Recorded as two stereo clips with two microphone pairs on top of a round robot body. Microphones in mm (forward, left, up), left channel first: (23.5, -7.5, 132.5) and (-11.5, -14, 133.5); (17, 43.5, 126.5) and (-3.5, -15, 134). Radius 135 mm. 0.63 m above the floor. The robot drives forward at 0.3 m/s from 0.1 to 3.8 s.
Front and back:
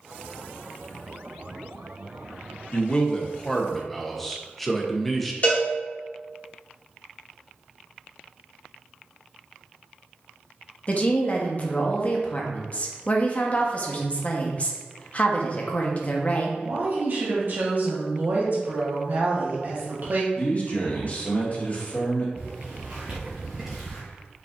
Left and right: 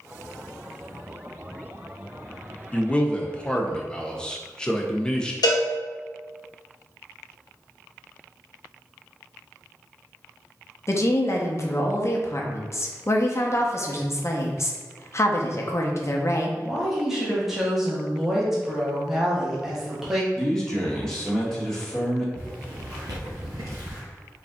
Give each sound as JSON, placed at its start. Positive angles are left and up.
{"t": 2.7, "sound": "a man speaking", "azimuth_deg": 30, "distance_m": 0.8}
{"t": 5.4, "sound": "a cowbell", "azimuth_deg": 65, "distance_m": 0.9}
{"t": 10.9, "sound": "a woman speaking", "azimuth_deg": 50, "distance_m": 0.8}
{"t": 16.6, "sound": "a woman speaking", "azimuth_deg": 165, "distance_m": 1.1}
{"t": 20.3, "sound": "a man speaking", "azimuth_deg": 0, "distance_m": 1.5}
{"t": 22.4, "sound": "footsteps", "azimuth_deg": -130, "distance_m": 1.4}